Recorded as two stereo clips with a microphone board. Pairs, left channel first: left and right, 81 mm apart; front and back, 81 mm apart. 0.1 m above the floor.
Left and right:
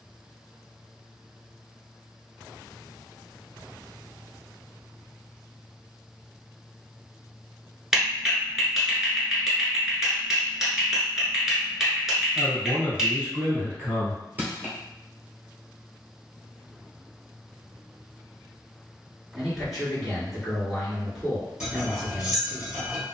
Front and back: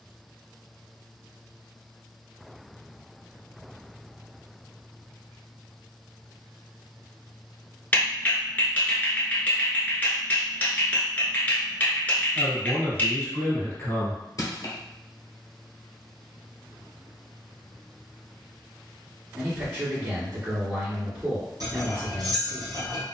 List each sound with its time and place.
7.9 s a clap: 10° right, 1.0 m
12.3 s a man speaking: 45° right, 2.0 m
14.4 s crushing: 30° right, 1.3 m
19.4 s a man speaking: straight behind, 1.7 m
21.6 s cutlery clinking: 170° right, 1.6 m